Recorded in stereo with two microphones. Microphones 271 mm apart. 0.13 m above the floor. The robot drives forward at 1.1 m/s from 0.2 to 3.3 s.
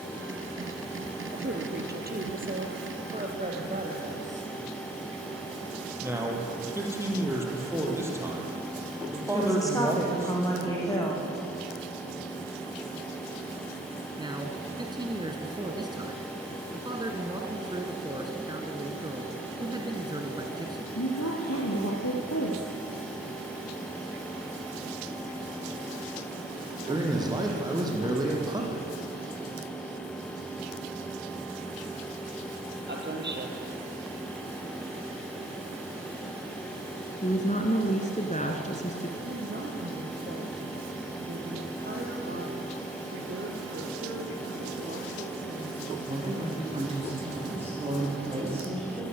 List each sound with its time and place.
1.3 s a woman speaking: 45° right (ahead or behind), 3 m; by 4.5 s 25° right (ahead or behind), 5 m
6.0 s a man speaking: 10° right (ahead or behind), 4.5 m
9.3 s a woman speaking: 15° left (ahead or behind), 7 m
14.2 s a man speaking: 15° right (ahead or behind), 1.8 m
20.9 s a woman speaking: 70° left (ahead or behind), 4 m
26.9 s a man speaking: 15° right (ahead or behind), 5 m
32.9 s a man speaking: 40° right (ahead or behind), 3.5 m
37.2 s a woman speaking: 25° left (ahead or behind), 1.8 m
39.2 s a woman speaking: 40° right (ahead or behind), 4 m
45.7 s a woman speaking: 20° right (ahead or behind), 9 m